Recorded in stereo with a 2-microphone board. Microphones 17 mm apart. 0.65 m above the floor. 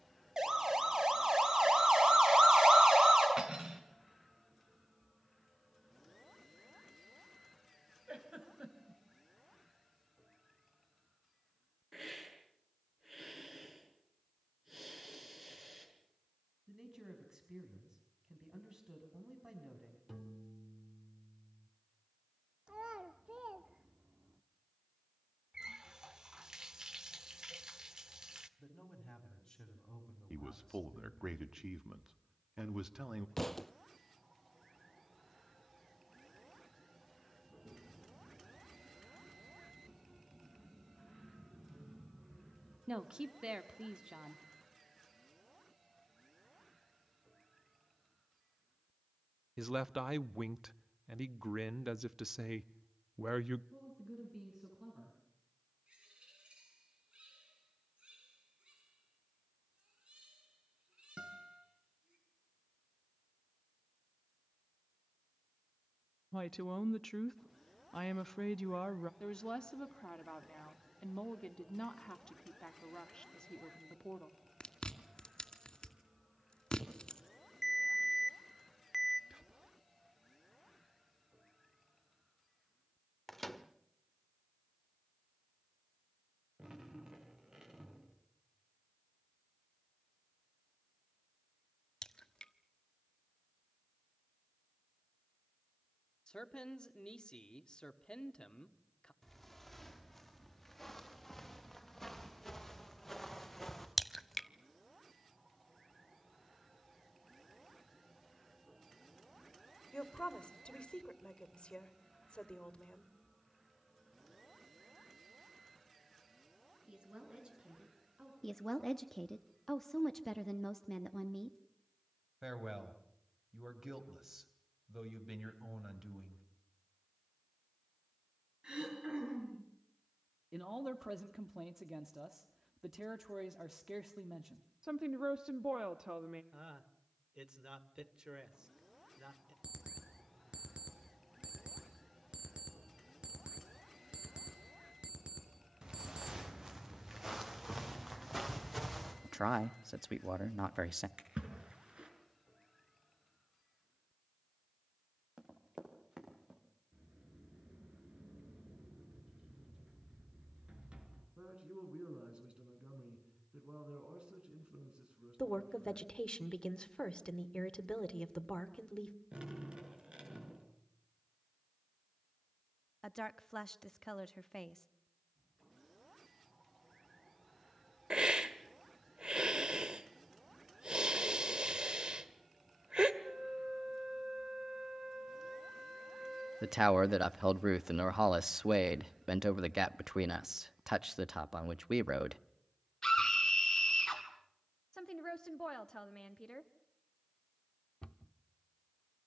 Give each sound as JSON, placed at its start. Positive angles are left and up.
{"t": 0.4, "sound": "a siren", "side_deg": -35, "distance_m": 3.5}
{"t": 3.4, "sound": "cutlery clinking", "side_deg": -40, "distance_m": 4.0}
{"t": 8.1, "sound": "a giggle", "side_deg": -55, "distance_m": 4.0}
{"t": 11.9, "sound": "a hiss", "side_deg": -15, "distance_m": 6.5}
{"t": 16.7, "sound": "a man speaking", "side_deg": -30, "distance_m": 4.5}
{"t": 20.1, "sound": "a piano", "side_deg": -5, "distance_m": 2.5}
{"t": 22.7, "sound": "a child speaking", "side_deg": -65, "distance_m": 0.9}
{"t": 25.5, "sound": "a running tap", "side_deg": -40, "distance_m": 1.3}
{"t": 28.6, "sound": "a man speaking", "side_deg": 25, "distance_m": 3.5}
{"t": 30.3, "sound": "a man speaking", "side_deg": -30, "distance_m": 1.3}
{"t": 33.4, "sound": "a thud", "side_deg": 10, "distance_m": 0.8}
{"t": 37.4, "sound": "a child speaking", "side_deg": -65, "distance_m": 6.5}
{"t": 42.9, "sound": "a woman speaking", "side_deg": -55, "distance_m": 1.4}
{"t": 49.6, "sound": "a man speaking", "side_deg": -20, "distance_m": 0.6}
{"t": 53.7, "sound": "a woman speaking", "side_deg": -30, "distance_m": 6.5}
{"t": 55.9, "sound": "a bird", "side_deg": -80, "distance_m": 7.5}
{"t": 61.2, "sound": "a guitar", "side_deg": -55, "distance_m": 3.5}
{"t": 66.3, "sound": "a woman speaking", "side_deg": 20, "distance_m": 0.6}
{"t": 69.2, "sound": "a woman speaking", "side_deg": 45, "distance_m": 1.2}
{"t": 74.6, "sound": "chewing", "side_deg": 50, "distance_m": 2.5}
{"t": 77.6, "sound": "a ringtone", "side_deg": -5, "distance_m": 1.1}
{"t": 79.3, "sound": "whispering", "side_deg": -45, "distance_m": 1.1}
{"t": 83.3, "sound": "a microwave", "side_deg": 5, "distance_m": 1.3}
{"t": 86.6, "sound": "dripping", "side_deg": -50, "distance_m": 10.0}
{"t": 92.0, "sound": "a crack", "side_deg": 45, "distance_m": 1.2}
{"t": 96.3, "sound": "a man speaking", "side_deg": 55, "distance_m": 1.6}
{"t": 99.2, "sound": "footsteps", "side_deg": 5, "distance_m": 7.0}
{"t": 104.0, "sound": "a crack", "side_deg": 0, "distance_m": 0.9}
{"t": 109.9, "sound": "a woman speaking", "side_deg": 70, "distance_m": 2.0}
{"t": 116.9, "sound": "a woman speaking", "side_deg": -60, "distance_m": 9.0}
{"t": 118.4, "sound": "a woman speaking", "side_deg": 20, "distance_m": 1.2}
{"t": 122.4, "sound": "a man speaking", "side_deg": -20, "distance_m": 3.5}
{"t": 128.6, "sound": "throat clearing", "side_deg": -55, "distance_m": 8.0}
{"t": 130.5, "sound": "a man speaking", "side_deg": -20, "distance_m": 1.2}
{"t": 134.8, "sound": "a woman speaking", "side_deg": -45, "distance_m": 0.9}
{"t": 136.5, "sound": "a man speaking", "side_deg": -45, "distance_m": 2.0}
{"t": 139.6, "sound": "an alarm clock", "side_deg": -60, "distance_m": 5.0}
{"t": 145.8, "sound": "footsteps", "side_deg": -45, "distance_m": 5.0}
{"t": 149.2, "sound": "a man speaking", "side_deg": -15, "distance_m": 0.7}
{"t": 151.2, "sound": "a splash", "side_deg": -70, "distance_m": 5.0}
{"t": 155.4, "sound": "running footsteps", "side_deg": -50, "distance_m": 5.0}
{"t": 156.9, "sound": "a sliding door", "side_deg": -80, "distance_m": 4.0}
{"t": 161.4, "sound": "a man speaking", "side_deg": -70, "distance_m": 6.0}
{"t": 165.4, "sound": "a woman speaking", "side_deg": 60, "distance_m": 1.6}
{"t": 169.3, "sound": "dripping", "side_deg": -75, "distance_m": 7.5}
{"t": 173.0, "sound": "a woman speaking", "side_deg": 30, "distance_m": 0.9}
{"t": 178.1, "sound": "a hiss", "side_deg": -55, "distance_m": 1.7}
{"t": 183.2, "sound": "a flute", "side_deg": -55, "distance_m": 6.5}
{"t": 186.6, "sound": "a man speaking", "side_deg": -20, "distance_m": 0.6}
{"t": 193.0, "sound": "a scream", "side_deg": 25, "distance_m": 2.0}
{"t": 194.9, "sound": "a woman speaking", "side_deg": 40, "distance_m": 1.1}
{"t": 198.0, "sound": "a cupboard door", "side_deg": 60, "distance_m": 1.0}